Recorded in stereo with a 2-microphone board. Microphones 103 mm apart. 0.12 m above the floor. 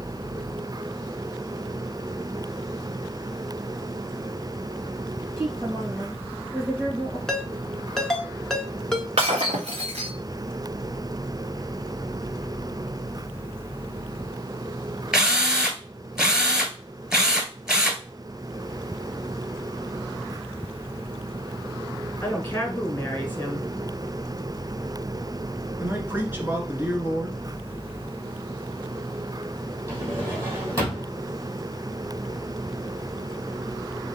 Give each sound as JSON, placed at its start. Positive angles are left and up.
{"t": 5.4, "sound": "a woman speaking", "side_deg": -30, "distance_m": 2.5}
{"t": 7.3, "sound": "a ringtone", "side_deg": 5, "distance_m": 0.8}
{"t": 9.2, "sound": "breaking glass", "side_deg": -90, "distance_m": 1.5}
{"t": 15.1, "sound": "a drill", "side_deg": -5, "distance_m": 1.1}
{"t": 22.2, "sound": "a woman speaking", "side_deg": 20, "distance_m": 1.5}
{"t": 25.8, "sound": "a man speaking", "side_deg": -20, "distance_m": 1.2}
{"t": 29.9, "sound": "a drawer", "side_deg": -35, "distance_m": 2.5}